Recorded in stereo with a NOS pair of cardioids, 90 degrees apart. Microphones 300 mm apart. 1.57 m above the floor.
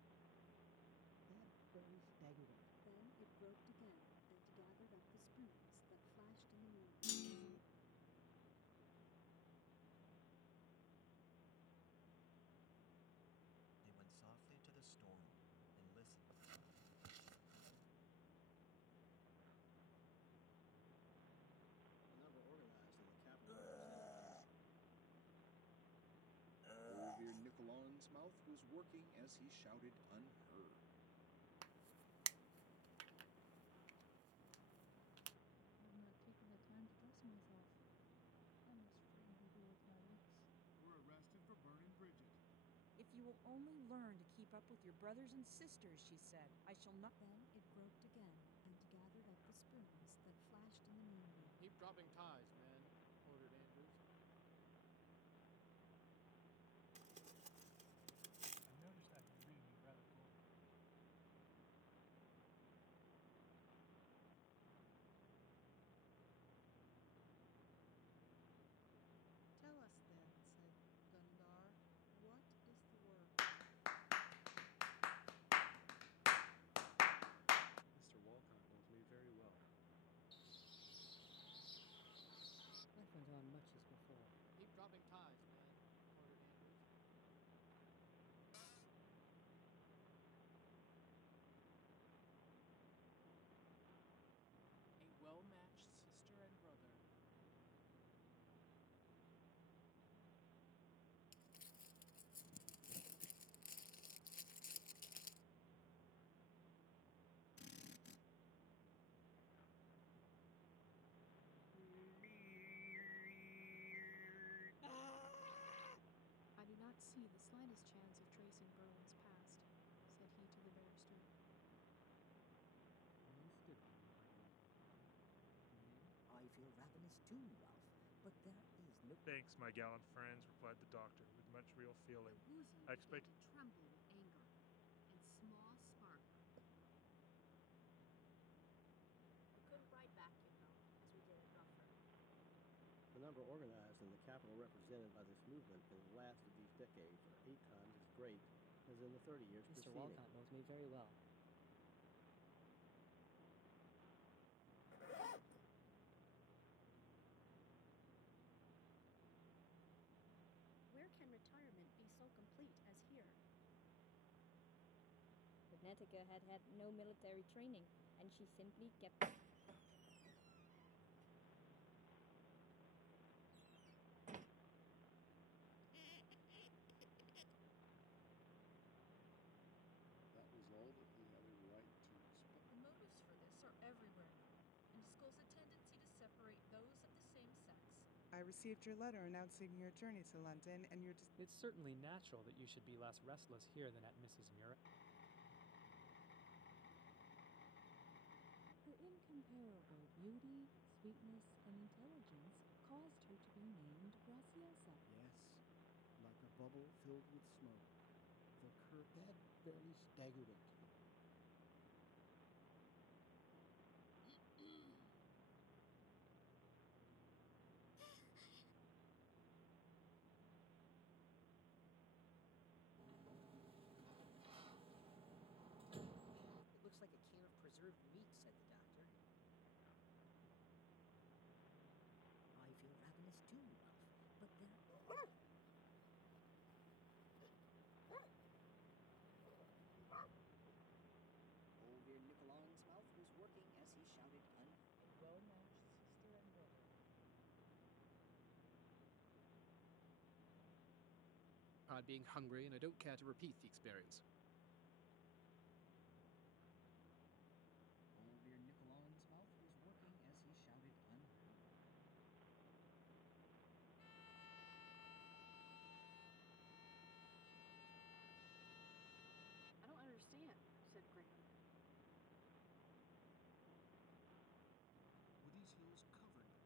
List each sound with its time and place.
1.3 s a man speaking: 60° right
2.9 s a woman speaking: 50° left
7.0 s a clunk: 55° left
13.8 s a man speaking: 55° left
16.3 s scissors: 55° right
22.1 s a man speaking: 60° left
23.5 s a scream: 10° left
26.9 s a man speaking: 35° right
31.6 s a crack: 55° right
35.8 s a woman speaking: 30° left
40.8 s a man speaking: 40° left
43.0 s a woman speaking: 35° right
47.2 s a woman speaking: 55° left
51.6 s a man speaking: 55° right
57.0 s crumpling: 25° right
58.7 s a man speaking: 5° right
69.6 s a woman speaking: 50° left
73.4 s a clap: 60° left
77.9 s a man speaking: 40° left
80.3 s a bird: 15° left
83.0 s a man speaking: 35° left
84.6 s a man speaking: 65° right
88.5 s a cupboard door: 65° left
95.0 s a woman speaking: straight ahead
101.3 s crumpling: 30° left
107.6 s a drill: 35° left
111.7 s singing: 25° left
114.8 s a scream: 20° left
116.6 s a woman speaking: 60° left
123.2 s a man speaking: 35° left
126.3 s a man speaking: 10° left
129.3 s a man speaking: 55° left
132.3 s a woman speaking: 45° left
136.6 s a drawer: 60° right
139.6 s a woman speaking: 65° left
143.1 s a man speaking: 5° right
149.7 s a man speaking: 20° right
154.9 s a zipper: 40° left
160.9 s a woman speaking: 35° left
165.7 s a woman speaking: 20° left
169.2 s a door slam: 25° right
175.8 s a squeak: 45° left
180.3 s a man speaking: 30° left
182.7 s a woman speaking: 50° left
188.3 s a woman speaking: 30° left
191.4 s a man speaking: 15° right
194.8 s a drill: 35° left
198.8 s a woman speaking: 15° right
205.1 s a man speaking: 65° left
209.1 s a man speaking: 20° left
214.2 s throat clearing: 15° left
218.0 s a gasp: 60° left
223.0 s a sliding door: 20° right
226.7 s a man speaking: 60° left
232.6 s a man speaking: 45° left
234.9 s a dog barking: 15° left
241.8 s a man speaking: 25° right
245.0 s a woman speaking: 25° right
251.9 s a man speaking: 55° right
258.1 s a man speaking: 30° left
264.0 s a violin: 55° left
269.8 s a woman speaking: 5° right
275.4 s a man speaking: 60° left